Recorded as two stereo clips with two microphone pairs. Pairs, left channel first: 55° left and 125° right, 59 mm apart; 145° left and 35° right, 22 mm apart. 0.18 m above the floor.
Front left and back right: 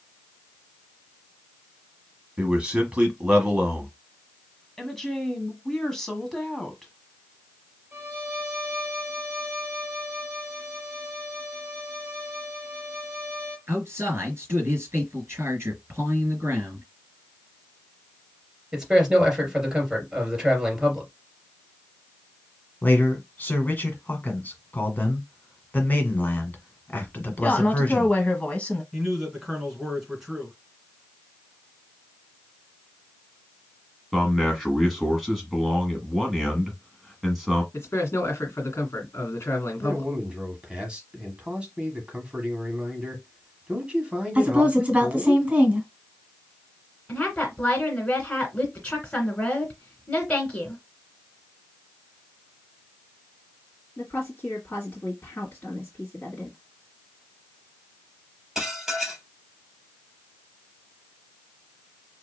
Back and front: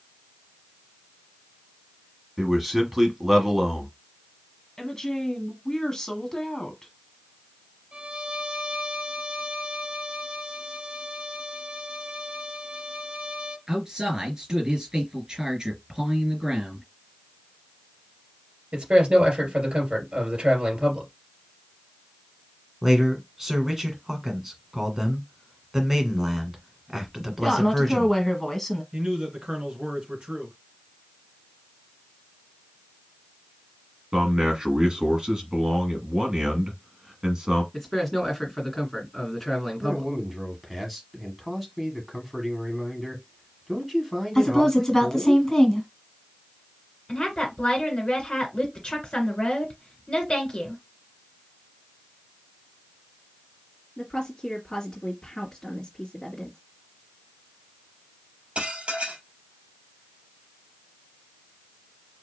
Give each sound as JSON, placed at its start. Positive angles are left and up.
{"t": 2.4, "sound": "a man speaking", "azimuth_deg": -80, "distance_m": 1.3}
{"t": 4.8, "sound": "a woman speaking", "azimuth_deg": 125, "distance_m": 1.3}
{"t": 7.9, "sound": "a violin", "azimuth_deg": -60, "distance_m": 2.5}
{"t": 13.7, "sound": "a man speaking", "azimuth_deg": -90, "distance_m": 3.0}
{"t": 18.7, "sound": "a man speaking", "azimuth_deg": -55, "distance_m": 3.0}
{"t": 22.8, "sound": "a man speaking", "azimuth_deg": 20, "distance_m": 1.5}
{"t": 27.4, "sound": "a woman speaking", "azimuth_deg": 75, "distance_m": 1.2}
{"t": 28.9, "sound": "a man speaking", "azimuth_deg": -40, "distance_m": 2.5}
{"t": 34.1, "sound": "a man speaking", "azimuth_deg": -40, "distance_m": 1.4}
{"t": 37.7, "sound": "a man speaking", "azimuth_deg": 60, "distance_m": 2.0}
{"t": 39.8, "sound": "a man speaking", "azimuth_deg": -110, "distance_m": 1.5}
{"t": 44.4, "sound": "a woman speaking", "azimuth_deg": -170, "distance_m": 1.6}
{"t": 47.1, "sound": "a woman speaking", "azimuth_deg": 120, "distance_m": 2.0}
{"t": 54.0, "sound": "a woman speaking", "azimuth_deg": 95, "distance_m": 1.8}
{"t": 58.5, "sound": "dishes clattering", "azimuth_deg": -45, "distance_m": 2.5}